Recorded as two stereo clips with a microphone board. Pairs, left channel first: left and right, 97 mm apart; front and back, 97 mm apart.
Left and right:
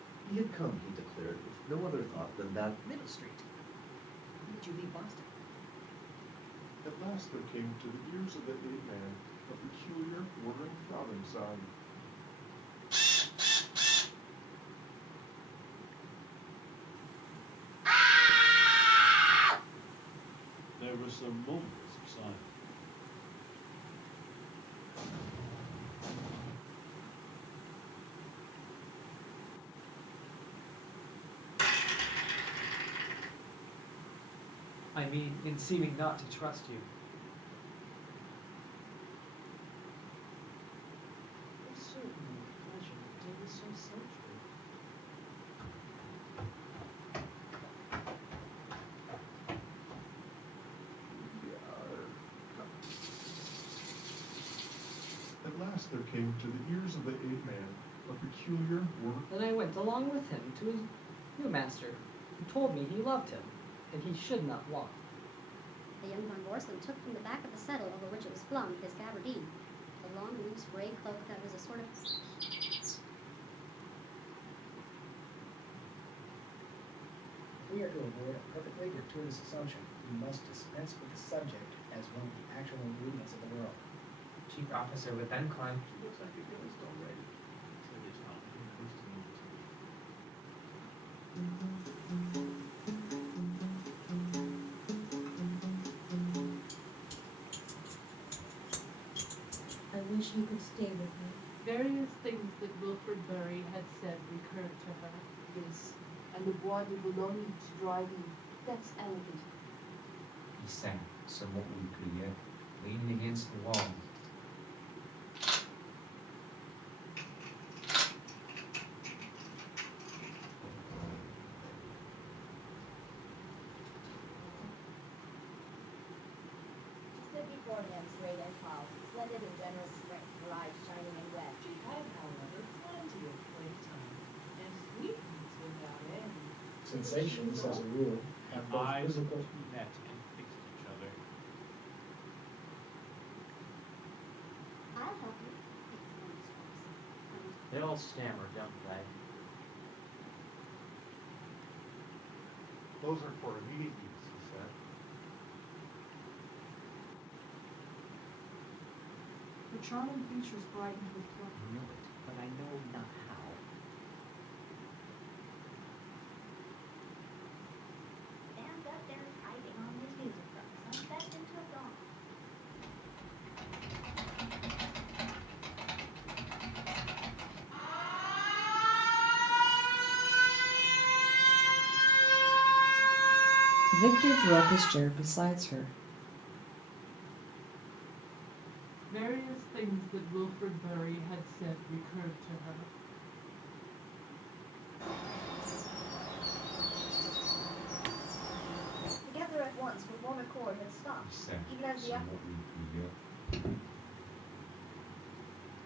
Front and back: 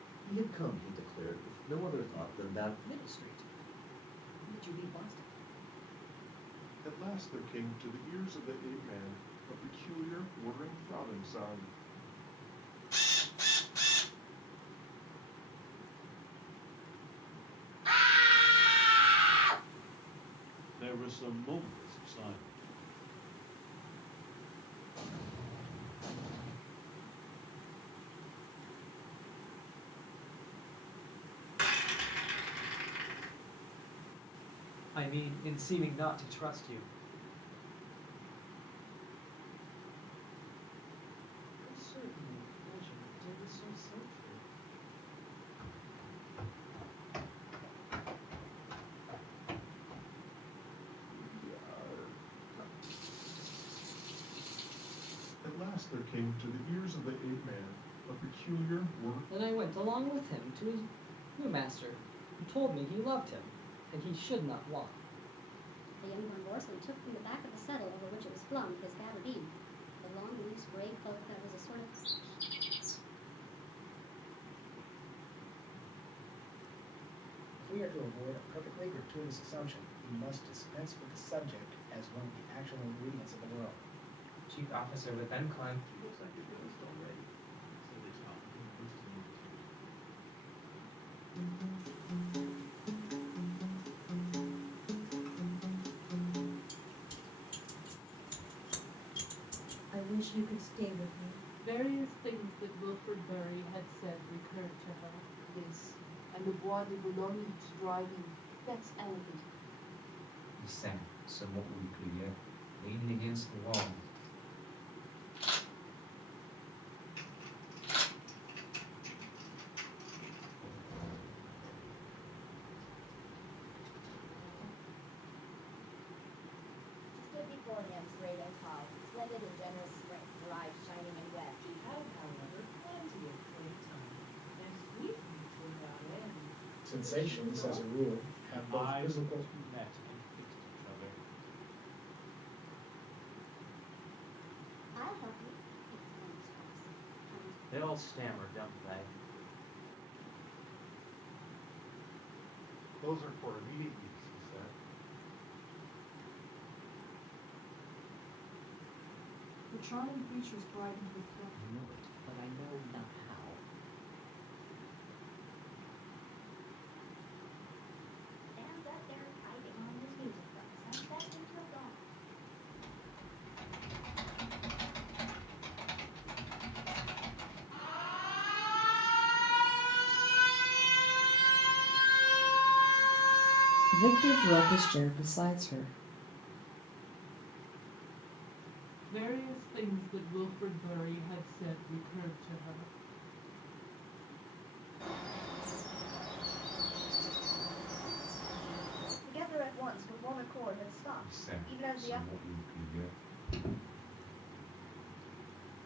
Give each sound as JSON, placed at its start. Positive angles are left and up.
{"t": 0.2, "sound": "a man speaking", "azimuth_deg": 20, "distance_m": 1.9}
{"t": 2.8, "sound": "a man speaking", "azimuth_deg": 0, "distance_m": 0.7}
{"t": 6.8, "sound": "a man speaking", "azimuth_deg": 85, "distance_m": 1.1}
{"t": 12.9, "sound": "a drill", "azimuth_deg": -50, "distance_m": 0.6}
{"t": 17.9, "sound": "a scream", "azimuth_deg": -165, "distance_m": 0.7}
{"t": 20.8, "sound": "a man speaking", "azimuth_deg": 100, "distance_m": 0.8}
{"t": 24.9, "sound": "an explosion", "azimuth_deg": 35, "distance_m": 1.2}
{"t": 31.6, "sound": "a rattle", "azimuth_deg": 100, "distance_m": 1.4}
{"t": 35.0, "sound": "a man speaking", "azimuth_deg": 50, "distance_m": 0.9}
{"t": 41.6, "sound": "a woman speaking", "azimuth_deg": 0, "distance_m": 1.5}
{"t": 45.6, "sound": "running footsteps", "azimuth_deg": 165, "distance_m": 1.6}
{"t": 51.1, "sound": "a man speaking", "azimuth_deg": -10, "distance_m": 1.5}
{"t": 52.8, "sound": "a running tap", "azimuth_deg": 120, "distance_m": 1.5}
{"t": 55.4, "sound": "a man speaking", "azimuth_deg": 55, "distance_m": 1.6}
{"t": 59.3, "sound": "a man speaking", "azimuth_deg": 165, "distance_m": 0.7}
{"t": 66.0, "sound": "a woman speaking", "azimuth_deg": 0, "distance_m": 0.7}
{"t": 71.9, "sound": "a bird", "azimuth_deg": -10, "distance_m": 1.2}
{"t": 77.6, "sound": "a man speaking", "azimuth_deg": 95, "distance_m": 1.5}
{"t": 84.5, "sound": "a man speaking", "azimuth_deg": 15, "distance_m": 2.0}
{"t": 85.9, "sound": "a man speaking", "azimuth_deg": 45, "distance_m": 1.3}
{"t": 91.3, "sound": "a guitar", "azimuth_deg": 80, "distance_m": 0.6}
{"t": 96.7, "sound": "keys jangling", "azimuth_deg": 35, "distance_m": 2.0}
{"t": 99.9, "sound": "a woman speaking", "azimuth_deg": 120, "distance_m": 1.0}
{"t": 101.6, "sound": "a woman speaking", "azimuth_deg": -5, "distance_m": 1.0}
{"t": 105.5, "sound": "a woman speaking", "azimuth_deg": 30, "distance_m": 1.9}
{"t": 110.6, "sound": "a man speaking", "azimuth_deg": 45, "distance_m": 1.8}
{"t": 113.7, "sound": "a camera shutter", "azimuth_deg": 0, "distance_m": 1.1}
{"t": 117.2, "sound": "typing on a keyboard", "azimuth_deg": 30, "distance_m": 1.8}
{"t": 120.6, "sound": "a cupboard door", "azimuth_deg": 50, "distance_m": 1.5}
{"t": 127.1, "sound": "a woman speaking", "azimuth_deg": -50, "distance_m": 0.6}
{"t": 131.6, "sound": "a woman speaking", "azimuth_deg": -5, "distance_m": 1.7}
{"t": 136.8, "sound": "a man speaking", "azimuth_deg": 95, "distance_m": 1.4}
{"t": 138.5, "sound": "a man speaking", "azimuth_deg": 170, "distance_m": 0.6}
{"t": 144.9, "sound": "a woman speaking", "azimuth_deg": 130, "distance_m": 0.7}
{"t": 147.7, "sound": "a man speaking", "azimuth_deg": 55, "distance_m": 0.8}
{"t": 153.0, "sound": "a man speaking", "azimuth_deg": 45, "distance_m": 1.0}
{"t": 159.7, "sound": "a woman speaking", "azimuth_deg": 5, "distance_m": 1.8}
{"t": 161.6, "sound": "a man speaking", "azimuth_deg": -150, "distance_m": 0.7}
{"t": 168.6, "sound": "a woman speaking", "azimuth_deg": -10, "distance_m": 1.1}
{"t": 170.9, "sound": "crushing", "azimuth_deg": 65, "distance_m": 0.9}
{"t": 172.7, "sound": "typing on a keyboard", "azimuth_deg": -25, "distance_m": 1.5}
{"t": 177.7, "sound": "an alarm", "azimuth_deg": 45, "distance_m": 1.9}
{"t": 183.9, "sound": "a woman speaking", "azimuth_deg": 0, "distance_m": 0.5}
{"t": 189.1, "sound": "a woman speaking", "azimuth_deg": -30, "distance_m": 1.3}
{"t": 195.0, "sound": "a bird", "azimuth_deg": 70, "distance_m": 1.1}
{"t": 199.3, "sound": "a woman speaking", "azimuth_deg": 35, "distance_m": 1.0}
{"t": 201.2, "sound": "a man speaking", "azimuth_deg": 105, "distance_m": 1.3}
{"t": 203.5, "sound": "an alarm", "azimuth_deg": 35, "distance_m": 1.9}